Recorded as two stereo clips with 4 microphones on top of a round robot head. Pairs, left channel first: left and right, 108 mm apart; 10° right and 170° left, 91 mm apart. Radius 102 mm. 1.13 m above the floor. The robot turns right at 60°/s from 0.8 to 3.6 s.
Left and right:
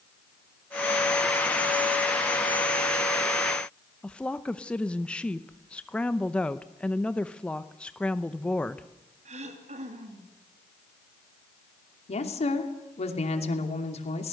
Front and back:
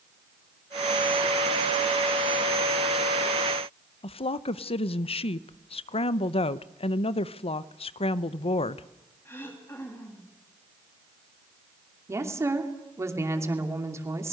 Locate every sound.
4.0 s a woman speaking: 10° left, 0.7 m
9.2 s throat clearing: 80° right, 3 m
12.1 s a woman speaking: 110° left, 3 m